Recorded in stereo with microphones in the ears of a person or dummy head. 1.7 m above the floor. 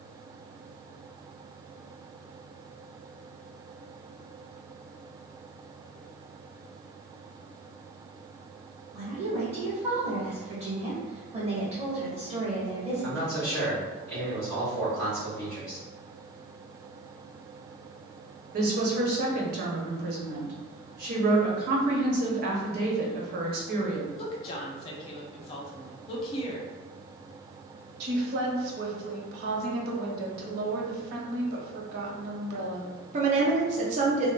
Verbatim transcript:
Why don't you write to your father? Asked Virginia, when they had told her the story of their I'm visit. not so sure. Amy was all for classical features. This was her second term of imprisonment. She wrote a comprehensive affidavit of her experience. "Look, John," said Caleb exultantly. "Look here." She fled swiftly, pausing at the window to lower the friendly but forgotten umbrella. From an eminence at some distance,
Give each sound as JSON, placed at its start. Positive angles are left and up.
{"t": 8.9, "sound": "a woman speaking", "side_deg": -15, "distance_m": 1.3}
{"t": 13.0, "sound": "a man speaking", "side_deg": 5, "distance_m": 1.8}
{"t": 18.5, "sound": "a woman speaking", "side_deg": -55, "distance_m": 1.0}
{"t": 24.2, "sound": "a woman speaking", "side_deg": 30, "distance_m": 0.8}
{"t": 28.0, "sound": "a woman speaking", "side_deg": -60, "distance_m": 0.9}
{"t": 33.1, "sound": "a woman speaking", "side_deg": -40, "distance_m": 0.5}